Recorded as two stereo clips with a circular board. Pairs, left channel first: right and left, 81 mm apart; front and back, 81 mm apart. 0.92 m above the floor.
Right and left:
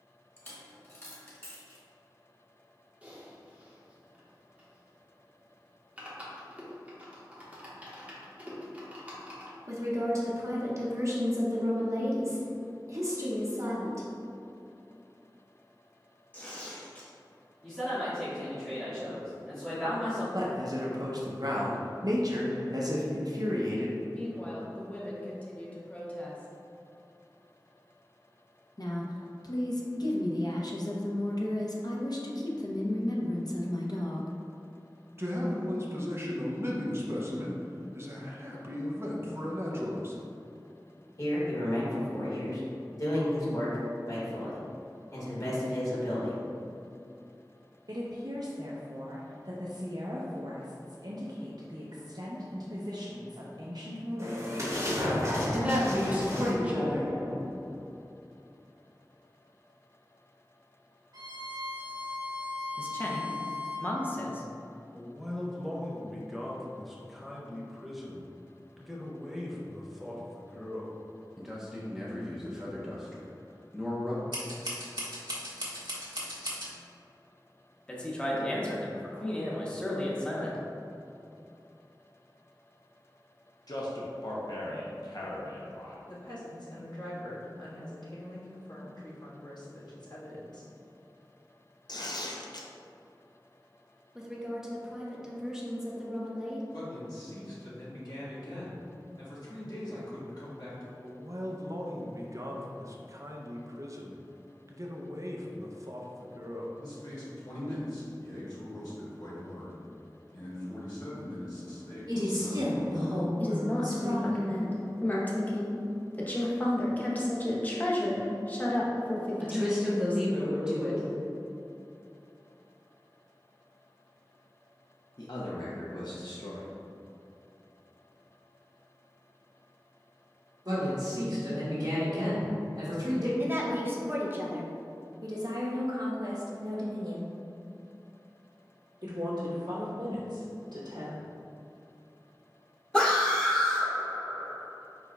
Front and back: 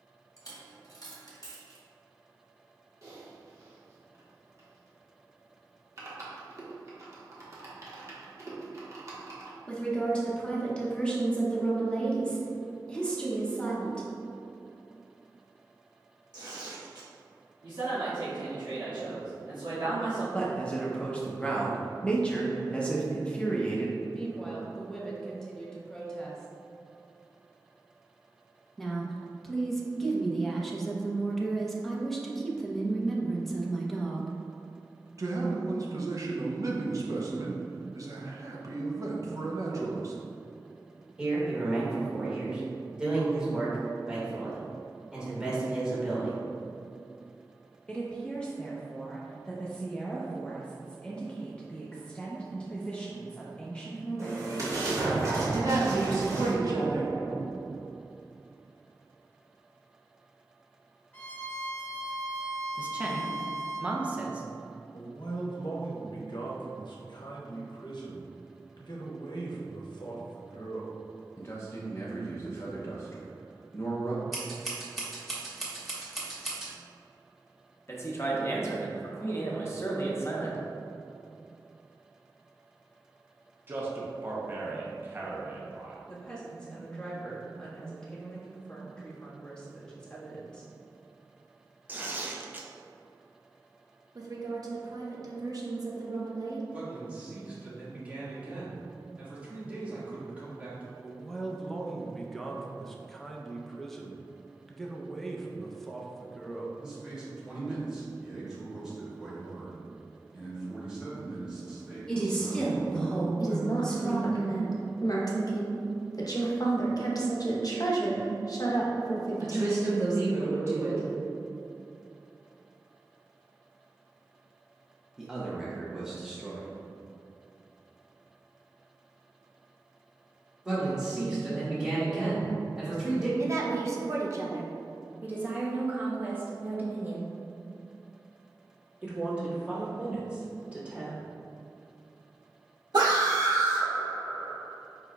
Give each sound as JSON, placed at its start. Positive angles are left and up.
{"t": 0.4, "sound": "a dropped coin", "azimuth_deg": -35, "distance_m": 1.2}
{"t": 3.0, "sound": "typing on a keyboard", "azimuth_deg": 155, "distance_m": 1.1}
{"t": 9.7, "sound": "a woman speaking", "azimuth_deg": 70, "distance_m": 1.0}
{"t": 16.3, "sound": "tearing paper", "azimuth_deg": -155, "distance_m": 1.1}
{"t": 17.6, "sound": "a man speaking", "azimuth_deg": -175, "distance_m": 1.9}
{"t": 20.3, "sound": "a man speaking", "azimuth_deg": 75, "distance_m": 0.6}
{"t": 24.1, "sound": "a woman speaking", "azimuth_deg": -60, "distance_m": 0.8}
{"t": 28.8, "sound": "a woman speaking", "azimuth_deg": -85, "distance_m": 0.7}
{"t": 35.2, "sound": "a man speaking", "azimuth_deg": 140, "distance_m": 0.7}
{"t": 41.2, "sound": "a man speaking", "azimuth_deg": -100, "distance_m": 1.5}
{"t": 47.9, "sound": "a woman speaking", "azimuth_deg": 75, "distance_m": 0.6}
{"t": 54.2, "sound": "an explosion", "azimuth_deg": 140, "distance_m": 1.7}
{"t": 55.5, "sound": "a woman speaking", "azimuth_deg": 160, "distance_m": 1.1}
{"t": 61.1, "sound": "a violin", "azimuth_deg": 70, "distance_m": 1.0}
{"t": 62.8, "sound": "a man speaking", "azimuth_deg": -120, "distance_m": 0.6}
{"t": 64.9, "sound": "a man speaking", "azimuth_deg": 5, "distance_m": 0.8}
{"t": 71.4, "sound": "a man speaking", "azimuth_deg": 5, "distance_m": 0.6}
{"t": 74.3, "sound": "scissors", "azimuth_deg": 90, "distance_m": 1.3}
{"t": 77.9, "sound": "a man speaking", "azimuth_deg": -20, "distance_m": 0.8}
{"t": 83.7, "sound": "a man speaking", "azimuth_deg": -115, "distance_m": 0.7}
{"t": 86.1, "sound": "a woman speaking", "azimuth_deg": -75, "distance_m": 1.3}
{"t": 91.9, "sound": "tearing paper", "azimuth_deg": -110, "distance_m": 0.5}
{"t": 94.2, "sound": "a woman speaking", "azimuth_deg": 175, "distance_m": 0.9}
{"t": 96.7, "sound": "a man speaking", "azimuth_deg": -105, "distance_m": 1.7}
{"t": 101.0, "sound": "a man speaking", "azimuth_deg": 85, "distance_m": 0.5}
{"t": 106.8, "sound": "a man speaking", "azimuth_deg": -100, "distance_m": 2.0}
{"t": 112.1, "sound": "a woman speaking", "azimuth_deg": 80, "distance_m": 1.9}
{"t": 113.4, "sound": "a woman speaking", "azimuth_deg": -25, "distance_m": 0.8}
{"t": 119.4, "sound": "a woman speaking", "azimuth_deg": 165, "distance_m": 0.7}
{"t": 125.2, "sound": "a man speaking", "azimuth_deg": -95, "distance_m": 0.6}
{"t": 130.7, "sound": "a man speaking", "azimuth_deg": 100, "distance_m": 1.6}
{"t": 133.4, "sound": "a woman speaking", "azimuth_deg": 145, "distance_m": 0.7}
{"t": 135.2, "sound": "a woman speaking", "azimuth_deg": 115, "distance_m": 1.0}
{"t": 139.0, "sound": "a woman speaking", "azimuth_deg": 110, "distance_m": 1.5}
{"t": 142.9, "sound": "a scream", "azimuth_deg": -165, "distance_m": 1.7}